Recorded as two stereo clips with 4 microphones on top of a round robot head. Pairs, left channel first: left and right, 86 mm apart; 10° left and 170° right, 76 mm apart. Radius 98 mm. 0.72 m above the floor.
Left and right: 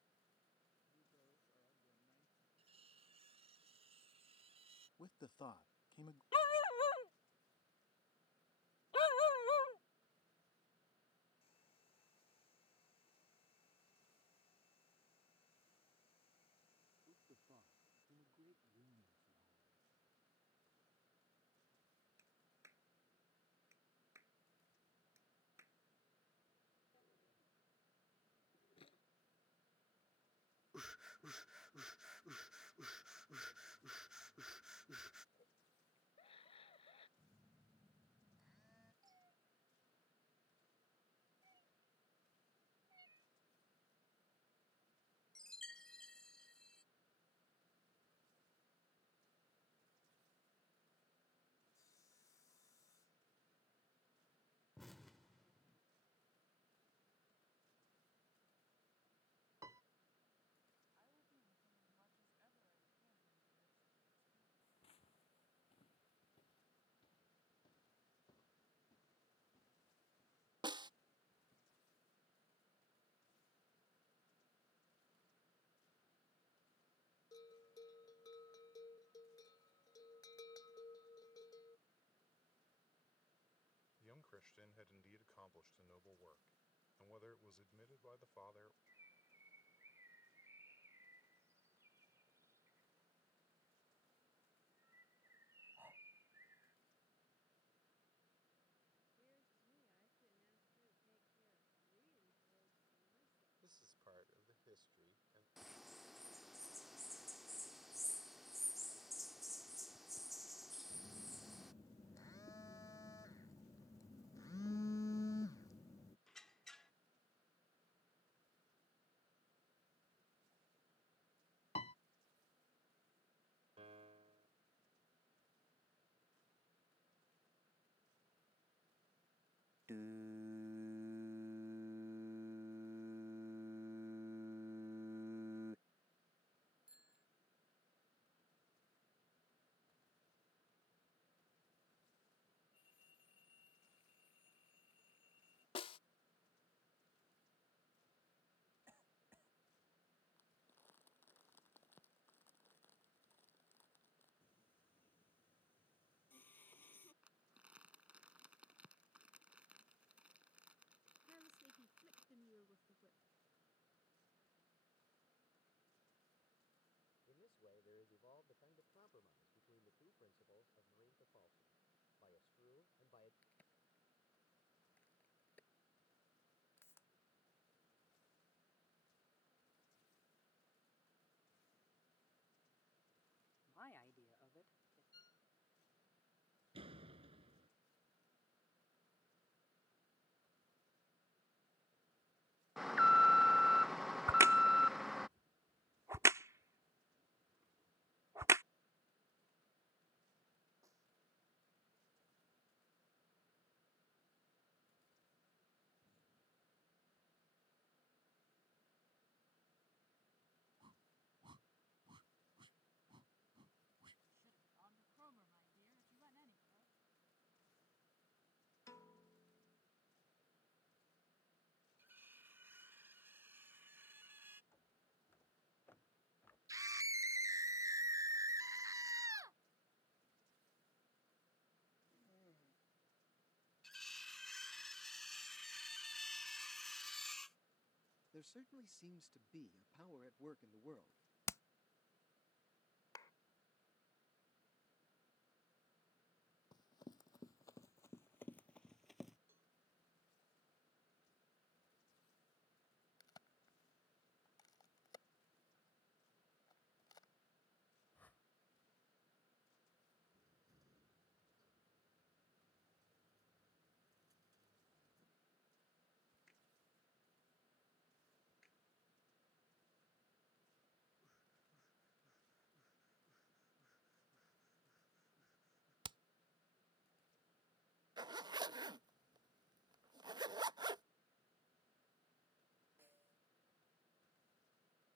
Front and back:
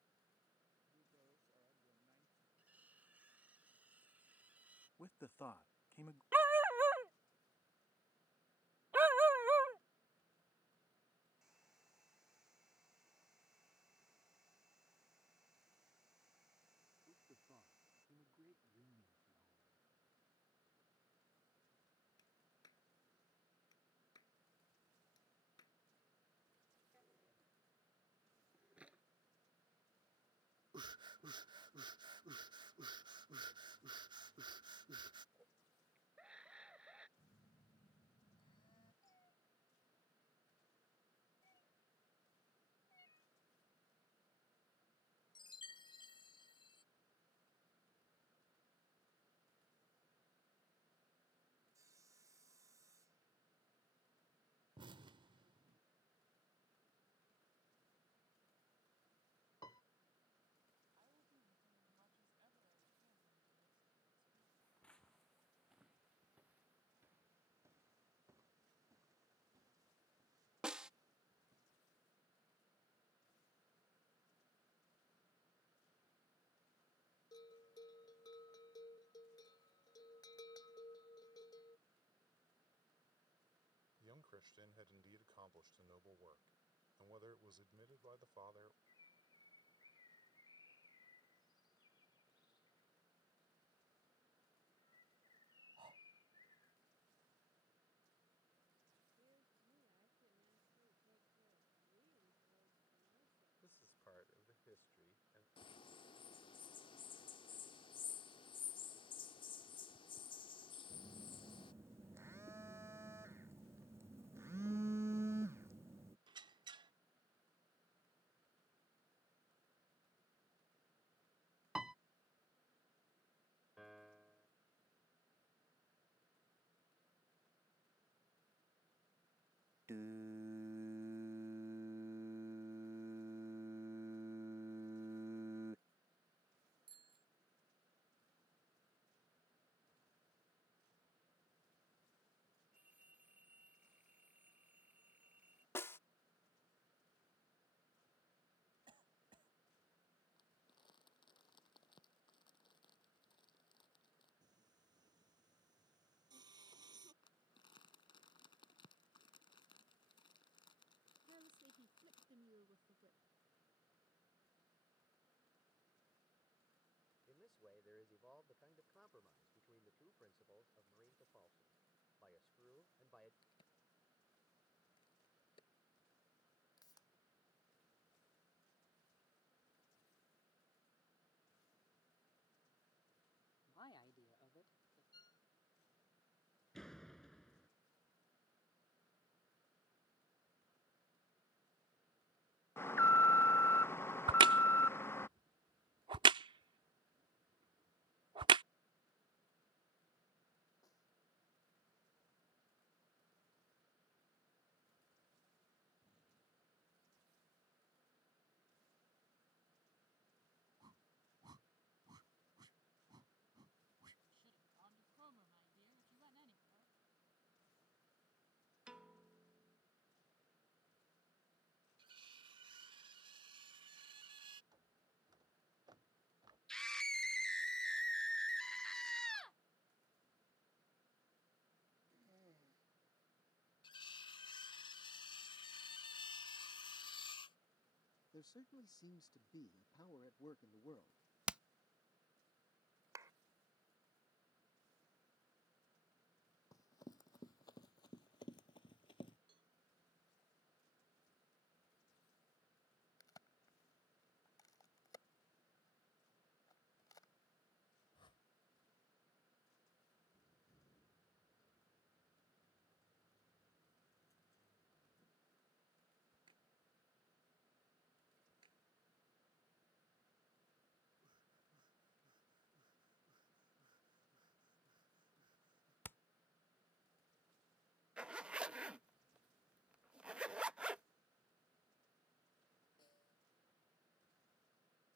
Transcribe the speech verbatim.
With the thought came a... With the thought came a great ringing sound. The young Christian had indeed accomplished a noble work, and whether it was admitted by the father This is part of the history and carelessly he flipped the mule with the whip. In this way, there is evolved a kind of compromise between the two principles of marine propulsion, by a screw and by a... My idea of it... There certainly seems to be a power at work in the world.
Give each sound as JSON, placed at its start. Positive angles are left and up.
{"t": 0.9, "sound": "a woman speaking", "azimuth_deg": 145}
{"t": 2.6, "sound": "cutlery clinking", "azimuth_deg": -95}
{"t": 5.0, "sound": "a man speaking", "azimuth_deg": 70}
{"t": 6.3, "sound": "a dog barking", "azimuth_deg": 125}
{"t": 11.4, "sound": "a hair dryer", "azimuth_deg": 105}
{"t": 17.1, "sound": "a man speaking", "azimuth_deg": -100}
{"t": 22.2, "sound": "a clap", "azimuth_deg": -30}
{"t": 26.9, "sound": "a drawer", "azimuth_deg": 115}
{"t": 30.7, "sound": "breathing", "azimuth_deg": -175}
{"t": 35.4, "sound": "a scream", "azimuth_deg": 110}
{"t": 37.2, "sound": "a phone buzzing", "azimuth_deg": -5}
{"t": 39.0, "sound": "a cat meowing", "azimuth_deg": -45}
{"t": 45.4, "sound": "a chime", "azimuth_deg": 10}
{"t": 51.7, "sound": "sawing", "azimuth_deg": 145}
{"t": 54.8, "sound": "an explosion", "azimuth_deg": 180}
{"t": 59.6, "sound": "a piano", "azimuth_deg": -40}
{"t": 60.9, "sound": "a woman speaking", "azimuth_deg": -160}
{"t": 64.6, "sound": "footsteps", "azimuth_deg": 80}
{"t": 70.6, "sound": "a snare drum", "azimuth_deg": -90}
{"t": 77.3, "sound": "a bell", "azimuth_deg": 45}
{"t": 84.0, "sound": "a man speaking", "azimuth_deg": 175}
{"t": 88.9, "sound": "a bird", "azimuth_deg": -30}
{"t": 95.8, "sound": "breathing", "azimuth_deg": -160}
{"t": 99.2, "sound": "a woman speaking", "azimuth_deg": 180}
{"t": 103.6, "sound": "a man speaking", "azimuth_deg": -55}
{"t": 105.6, "sound": "a bird", "azimuth_deg": -5}
{"t": 110.9, "sound": "a phone buzzing", "azimuth_deg": 140}
{"t": 116.3, "sound": "a squeak", "azimuth_deg": 175}
{"t": 121.8, "sound": "a piano", "azimuth_deg": 110}
{"t": 123.8, "sound": "a piano", "azimuth_deg": -80}
{"t": 129.9, "sound": "singing", "azimuth_deg": -135}
{"t": 136.9, "sound": "a bicycle bell", "azimuth_deg": -170}
{"t": 142.7, "sound": "a phone ringing", "azimuth_deg": 120}
{"t": 145.8, "sound": "a snare drum", "azimuth_deg": 70}
{"t": 148.9, "sound": "a cough", "azimuth_deg": -160}
{"t": 150.4, "sound": "crumpling", "azimuth_deg": 25}
{"t": 154.4, "sound": "singing", "azimuth_deg": 160}
{"t": 157.2, "sound": "crumpling", "azimuth_deg": -15}
{"t": 161.3, "sound": "a woman speaking", "azimuth_deg": 180}
{"t": 167.2, "sound": "a man speaking", "azimuth_deg": 95}
{"t": 173.4, "sound": "a crack", "azimuth_deg": 15}
{"t": 176.8, "sound": "a pop", "azimuth_deg": 30}
{"t": 183.7, "sound": "a man speaking", "azimuth_deg": 25}
{"t": 185.1, "sound": "a violin", "azimuth_deg": 45}
{"t": 186.7, "sound": "a door slam", "azimuth_deg": -75}
{"t": 192.8, "sound": "an alarm", "azimuth_deg": -5}
{"t": 194.3, "sound": "a crack", "azimuth_deg": -155}
{"t": 200.8, "sound": "a snare drum", "azimuth_deg": -40}
{"t": 206.0, "sound": "an explosion", "azimuth_deg": 110}
{"t": 210.8, "sound": "a whoosh", "azimuth_deg": -130}
{"t": 214.3, "sound": "a woman speaking", "azimuth_deg": -155}
{"t": 218.9, "sound": "a piano", "azimuth_deg": 120}
{"t": 222.0, "sound": "cutlery clinking", "azimuth_deg": -160}
{"t": 224.7, "sound": "footsteps", "azimuth_deg": 155}
{"t": 226.7, "sound": "a scream", "azimuth_deg": -70}
{"t": 232.1, "sound": "a cough", "azimuth_deg": 150}
{"t": 233.8, "sound": "cutlery clinking", "azimuth_deg": 5}
{"t": 238.3, "sound": "a man speaking", "azimuth_deg": -5}
{"t": 241.5, "sound": "hammering", "azimuth_deg": 120}
{"t": 243.2, "sound": "a clap", "azimuth_deg": 145}
{"t": 246.7, "sound": "running footsteps", "azimuth_deg": 50}
{"t": 249.5, "sound": "a cowbell", "azimuth_deg": -160}
{"t": 253.2, "sound": "a crack", "azimuth_deg": 45}
{"t": 258.1, "sound": "a whoosh", "azimuth_deg": 20}
{"t": 260.3, "sound": "a cupboard door", "azimuth_deg": -40}
{"t": 266.3, "sound": "a crack", "azimuth_deg": 180}
{"t": 271.2, "sound": "breathing", "azimuth_deg": 175}
{"t": 276.1, "sound": "hammering", "azimuth_deg": -60}
{"t": 278.2, "sound": "a zipper", "azimuth_deg": -100}
{"t": 283.0, "sound": "a snare drum", "azimuth_deg": -25}